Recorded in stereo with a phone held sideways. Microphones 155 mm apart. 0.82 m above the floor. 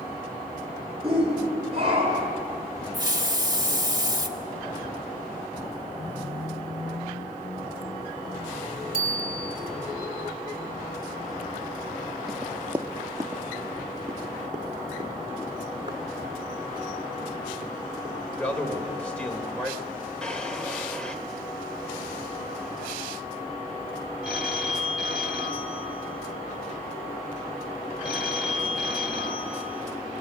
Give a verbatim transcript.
The other one was stealing rifle.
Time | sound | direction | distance
1.0 | a shout | 40° right (ahead or behind) | 2 m
2.9 | a hiss | 25° right (ahead or behind) | 1.7 m
8.9 | a bicycle bell | 55° left (ahead or behind) | 3.5 m
12.3 | running footsteps | centre (ahead or behind) | 0.8 m
18.4 | a man speaking | 10° left (ahead or behind) | 3 m
20.2 | a drawer | 5° left (ahead or behind) | 2 m
24.2 | a phone ringing | 85° left | 3 m